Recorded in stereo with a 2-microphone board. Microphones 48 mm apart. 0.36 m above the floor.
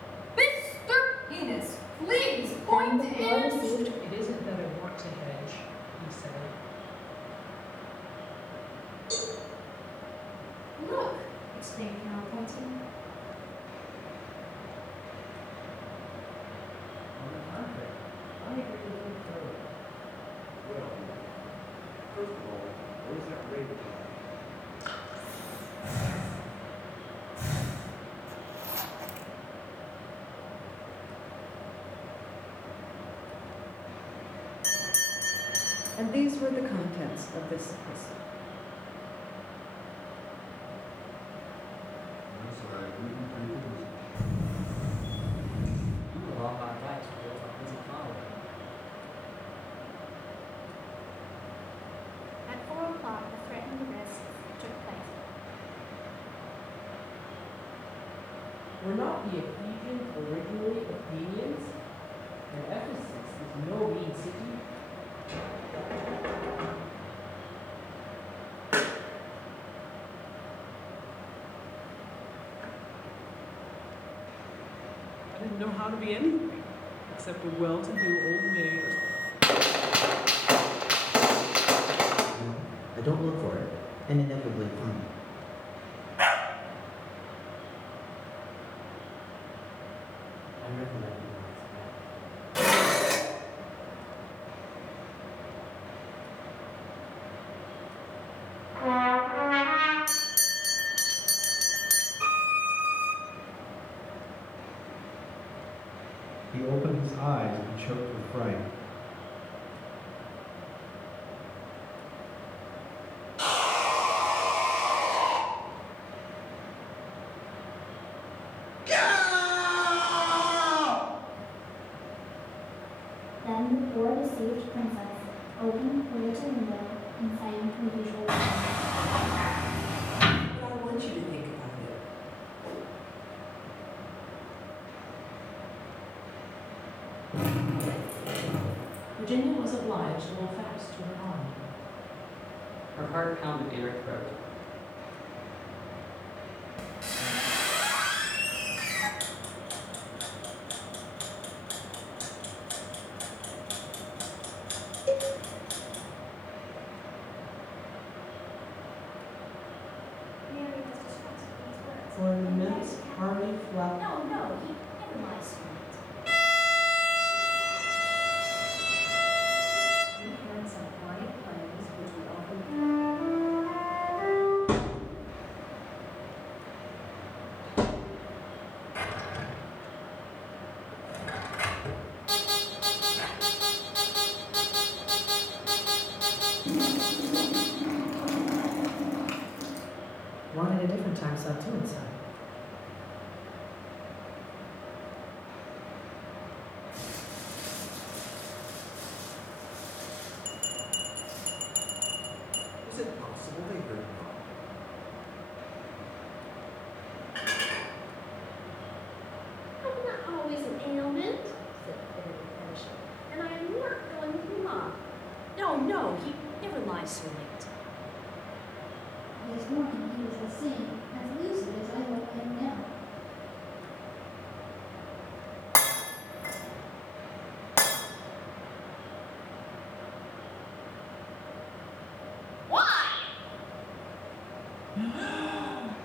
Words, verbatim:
Mister Penis, please point and... It isn't that I want to hedge, he said. Look, explained Colonel pointing. On the contrary, I agree with him thoroughly. Well, first of all, where's that radio line? And these were the contents of this epistle. I'm sorry, we didn't pretty good. Ooh, all my guys were built on busy following. At four o'clock, the threatened arrest took place. Were not the Ephesians originally Athenians? And Ephesus is no mean city. I didn't know how to be anything except a well-to-do old maid. I don't look for it, and inevitably find it. I recollect it. He opened his eyes and choked with fright. Then the poor deceived princess opened her little window and sang her usual song. But I want you to think about it. Virginia was obliged to hold fast to her arm. Her heart pounded in her throat. For an immense harmony flapped. No, no, he never mind. One at a different time saw two inside. Is it possible they heard wrong? I'm not always an ailment, said Fairy Fashion, and I am not going with Mama. No, no, he never lies so late. This morning he was the same, as lucid as I look at him now. Why?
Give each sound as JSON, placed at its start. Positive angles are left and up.
{"t": 0.4, "sound": "a shout", "side_deg": 15, "distance_m": 0.9}
{"t": 2.7, "sound": "a woman speaking", "side_deg": 25, "distance_m": 1.3}
{"t": 4.0, "sound": "a woman speaking", "side_deg": 30, "distance_m": 1.7}
{"t": 9.1, "sound": "a cowbell", "side_deg": 20, "distance_m": 4.0}
{"t": 10.8, "sound": "a woman speaking", "side_deg": 45, "distance_m": 2.5}
{"t": 17.2, "sound": "a man speaking", "side_deg": 15, "distance_m": 3.0}
{"t": 20.6, "sound": "a man speaking", "side_deg": 25, "distance_m": 2.5}
{"t": 24.8, "sound": "breathing", "side_deg": 60, "distance_m": 2.5}
{"t": 28.3, "sound": "a zipper", "side_deg": -80, "distance_m": 0.7}
{"t": 34.6, "sound": "a bell", "side_deg": 75, "distance_m": 1.7}
{"t": 36.0, "sound": "a woman speaking", "side_deg": 35, "distance_m": 1.3}
{"t": 42.3, "sound": "a man speaking", "side_deg": 60, "distance_m": 1.8}
{"t": 44.1, "sound": "a camera shutter", "side_deg": 45, "distance_m": 1.3}
{"t": 46.1, "sound": "a man speaking", "side_deg": -20, "distance_m": 1.5}
{"t": 52.5, "sound": "a woman speaking", "side_deg": -30, "distance_m": 0.9}
{"t": 58.8, "sound": "a man speaking", "side_deg": 25, "distance_m": 1.2}
{"t": 65.3, "sound": "knocking", "side_deg": -35, "distance_m": 1.2}
{"t": 68.7, "sound": "a pop", "side_deg": -55, "distance_m": 0.6}
{"t": 75.3, "sound": "a woman speaking", "side_deg": 15, "distance_m": 0.8}
{"t": 78.0, "sound": "a flute", "side_deg": -40, "distance_m": 0.5}
{"t": 79.4, "sound": "a gunshot", "side_deg": -25, "distance_m": 0.8}
{"t": 82.3, "sound": "a man speaking", "side_deg": 15, "distance_m": 1.1}
{"t": 86.2, "sound": "a dog barking", "side_deg": -50, "distance_m": 1.2}
{"t": 90.6, "sound": "a man speaking", "side_deg": 50, "distance_m": 2.5}
{"t": 92.5, "sound": "dishes clattering", "side_deg": 0, "distance_m": 0.7}
{"t": 98.8, "sound": "a trumpet", "side_deg": 15, "distance_m": 3.5}
{"t": 100.1, "sound": "a bell", "side_deg": -5, "distance_m": 1.8}
{"t": 102.2, "sound": "a violin", "side_deg": -40, "distance_m": 0.9}
{"t": 106.5, "sound": "a man speaking", "side_deg": -35, "distance_m": 1.5}
{"t": 113.4, "sound": "sawing", "side_deg": 20, "distance_m": 3.0}
{"t": 118.9, "sound": "a scream", "side_deg": 25, "distance_m": 2.0}
{"t": 123.4, "sound": "a woman speaking", "side_deg": 20, "distance_m": 3.0}
{"t": 128.3, "sound": "a sliding door", "side_deg": 30, "distance_m": 1.8}
{"t": 130.5, "sound": "a woman speaking", "side_deg": 50, "distance_m": 3.0}
{"t": 132.6, "sound": "a whoosh", "side_deg": 70, "distance_m": 1.6}
{"t": 137.3, "sound": "dripping", "side_deg": 35, "distance_m": 2.5}
{"t": 139.2, "sound": "a woman speaking", "side_deg": 15, "distance_m": 2.5}
{"t": 143.0, "sound": "a man speaking", "side_deg": 15, "distance_m": 2.0}
{"t": 146.8, "sound": "a squeak", "side_deg": 20, "distance_m": 1.2}
{"t": 149.2, "sound": "ticking", "side_deg": 25, "distance_m": 1.8}
{"t": 155.1, "sound": "a cowbell", "side_deg": -40, "distance_m": 0.9}
{"t": 160.5, "sound": "a woman speaking", "side_deg": 65, "distance_m": 2.5}
{"t": 162.2, "sound": "a woman speaking", "side_deg": 30, "distance_m": 2.5}
{"t": 164.0, "sound": "a woman speaking", "side_deg": 40, "distance_m": 3.0}
{"t": 166.3, "sound": "a violin", "side_deg": -10, "distance_m": 0.8}
{"t": 170.2, "sound": "a woman speaking", "side_deg": 60, "distance_m": 2.5}
{"t": 172.7, "sound": "a flute", "side_deg": 40, "distance_m": 1.6}
{"t": 174.7, "sound": "a thud", "side_deg": 35, "distance_m": 3.5}
{"t": 178.9, "sound": "a drawer", "side_deg": 55, "distance_m": 1.0}
{"t": 182.3, "sound": "an alarm", "side_deg": 25, "distance_m": 3.5}
{"t": 186.7, "sound": "a splash", "side_deg": 65, "distance_m": 1.5}
{"t": 190.5, "sound": "a man speaking", "side_deg": 40, "distance_m": 1.4}
{"t": 196.9, "sound": "crumpling", "side_deg": 40, "distance_m": 3.0}
{"t": 200.4, "sound": "a bell", "side_deg": -35, "distance_m": 0.5}
{"t": 202.8, "sound": "a man speaking", "side_deg": -40, "distance_m": 1.0}
{"t": 207.3, "sound": "dishes clattering", "side_deg": 40, "distance_m": 3.0}
{"t": 209.8, "sound": "a woman speaking", "side_deg": 30, "distance_m": 1.0}
{"t": 215.6, "sound": "a woman speaking", "side_deg": 0, "distance_m": 1.0}
{"t": 219.3, "sound": "a woman speaking", "side_deg": -10, "distance_m": 3.0}
{"t": 225.8, "sound": "breaking glass", "side_deg": 65, "distance_m": 1.7}
{"t": 232.7, "sound": "a shout", "side_deg": 45, "distance_m": 2.0}
{"t": 234.9, "sound": "a gasp", "side_deg": 5, "distance_m": 1.1}